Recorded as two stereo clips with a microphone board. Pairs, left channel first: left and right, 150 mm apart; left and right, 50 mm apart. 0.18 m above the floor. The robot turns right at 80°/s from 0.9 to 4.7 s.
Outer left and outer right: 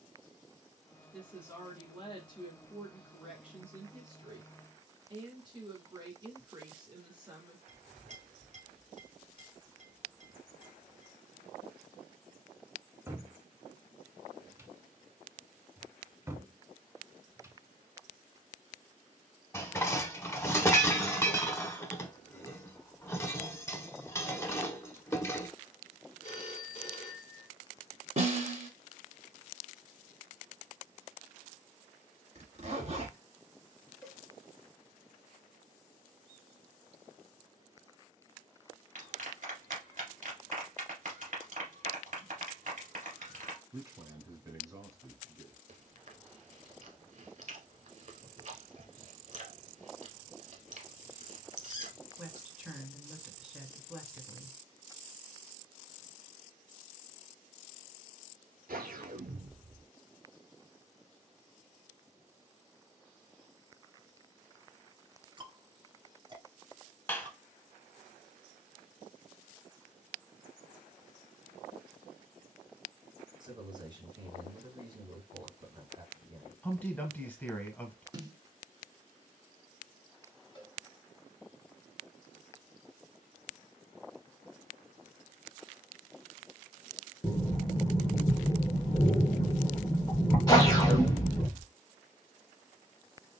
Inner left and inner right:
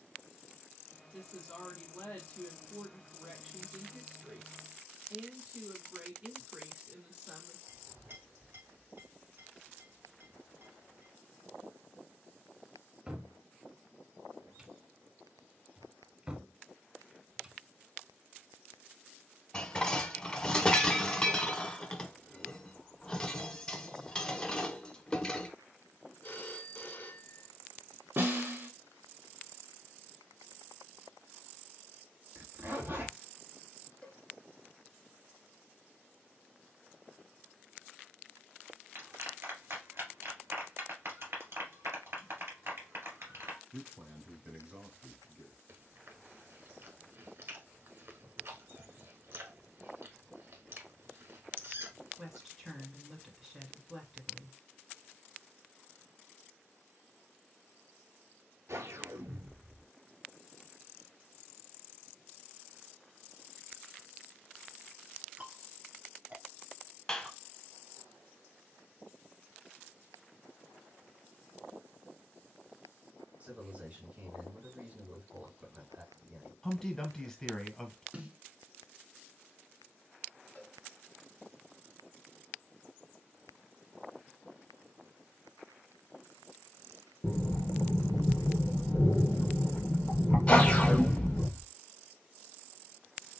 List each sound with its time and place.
1.1 s a woman speaking: 10° left, 1.2 m; by 7.6 s 65° right, 1.2 m
7.7 s a clink: 55° right (ahead or behind), 2.5 m
13.1 s a cupboard door: 20° right (ahead or behind), 0.6 m
19.5 s dishes clattering: 20° left (ahead or behind), 0.7 m
26.2 s a phone ringing: 50° left (ahead or behind), 1.4 m
28.2 s a snare drum: 55° right (ahead or behind), 1.6 m
32.4 s a zipper: 50° right (ahead or behind), 1.9 m
34.0 s a cowbell: 20° left (ahead or behind), 0.6 m
39.0 s a clap: 60° right (ahead or behind), 2.5 m
43.7 s a man speaking: 25° right (ahead or behind), 1.7 m
45.7 s chewing: 60° right (ahead or behind), 0.9 m
52.2 s a woman speaking: 5° right (ahead or behind), 1.4 m
58.7 s a whoosh: 80° right, 0.5 m
65.4 s ticking: 35° right (ahead or behind), 1.2 m
67.1 s a clap: 15° left (ahead or behind), 0.9 m
73.4 s a man speaking: 30° right (ahead or behind), 2.5 m
76.6 s a man speaking: 10° left (ahead or behind), 1.1 m
78.1 s a snare drum: 30° right (ahead or behind), 1.2 m
80.5 s a cowbell: 35° left (ahead or behind), 1.9 m
87.2 s breathing: 25° left (ahead or behind), 1.0 m
90.5 s a whoosh: 30° left (ahead or behind), 1.5 m